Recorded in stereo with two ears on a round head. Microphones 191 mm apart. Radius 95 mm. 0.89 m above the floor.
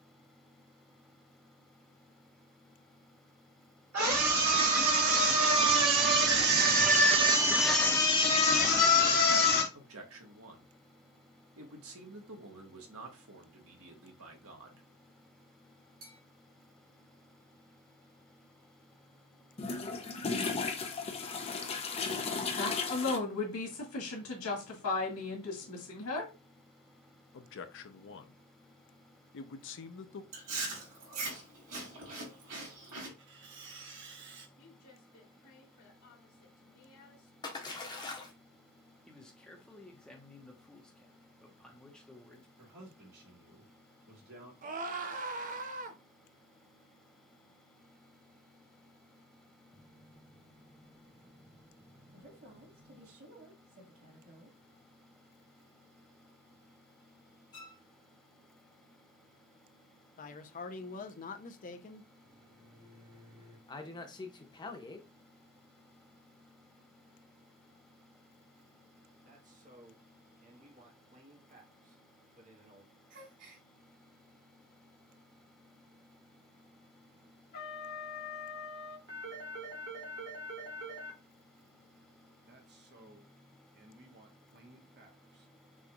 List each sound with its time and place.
3.9 s a scream: 70° right (ahead or behind), 2.5 m; by 9.6 s 55° left (ahead or behind), 1.6 m
9.7 s a man speaking: 70° right (ahead or behind), 1.3 m
16.0 s a bell: 65° right (ahead or behind), 2 m
19.6 s a toilet flushing: 25° left (ahead or behind), 0.7 m
22.6 s a woman speaking: 75° left (ahead or behind), 1.9 m
27.3 s a man speaking: 60° left (ahead or behind), 0.6 m
30.3 s chewing: 85° right, 3 m
33.2 s cutlery clinking: 55° right (ahead or behind), 1.1 m
34.6 s a woman speaking: 70° left (ahead or behind), 2.0 m
37.4 s a splash: 20° left (ahead or behind), 1.0 m
39.1 s a man speaking: 5° left (ahead or behind), 0.9 m
42.6 s a man speaking: 80° right, 3 m
44.6 s a scream: 40° right (ahead or behind), 0.9 m
49.7 s footsteps: centre (ahead or behind), 1.9 m; by 53.1 s 55° right (ahead or behind), 1.6 m
52.1 s a woman speaking: 70° right (ahead or behind), 3 m
57.5 s a violin: 20° left (ahead or behind), 1.5 m
60.2 s a man speaking: 35° left (ahead or behind), 0.7 m
62.2 s a microwave: 90° right, 3 m
63.7 s a man speaking: 20° left (ahead or behind), 0.8 m
69.2 s a man speaking: 35° right (ahead or behind), 1.3 m
73.1 s a gasp: 60° right (ahead or behind), 3 m
77.5 s a trumpet: 45° left (ahead or behind), 1.0 m
79.1 s a phone ringing: 60° right (ahead or behind), 1.6 m
82.5 s a man speaking: 50° right (ahead or behind), 1.1 m